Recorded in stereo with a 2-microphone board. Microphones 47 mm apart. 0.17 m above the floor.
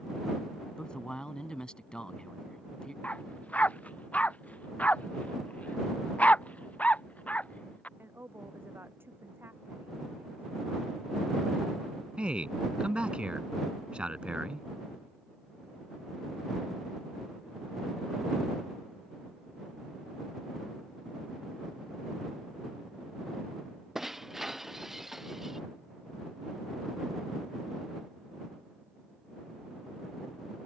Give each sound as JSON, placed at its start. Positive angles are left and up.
{"t": 0.8, "sound": "a man speaking", "side_deg": 20}
{"t": 3.0, "sound": "a dog barking", "side_deg": 30}
{"t": 8.0, "sound": "a woman speaking", "side_deg": -50}
{"t": 12.2, "sound": "a man speaking", "side_deg": -20}
{"t": 23.9, "sound": "breaking glass", "side_deg": -5}